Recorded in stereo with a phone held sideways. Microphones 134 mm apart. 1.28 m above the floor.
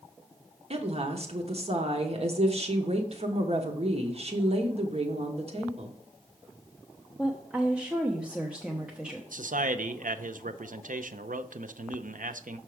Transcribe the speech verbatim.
At last, with a sigh, as if she waked from a reverie, she laid the ring on the table. "But I assure you, sir," stammered Fisher. Society, at his representation, wrote to Mister Newton asking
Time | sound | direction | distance
0.7 | a woman speaking | 50° right (ahead or behind) | 1.1 m
7.2 | a woman speaking | 10° right (ahead or behind) | 0.8 m
9.3 | a man speaking | 80° right | 0.5 m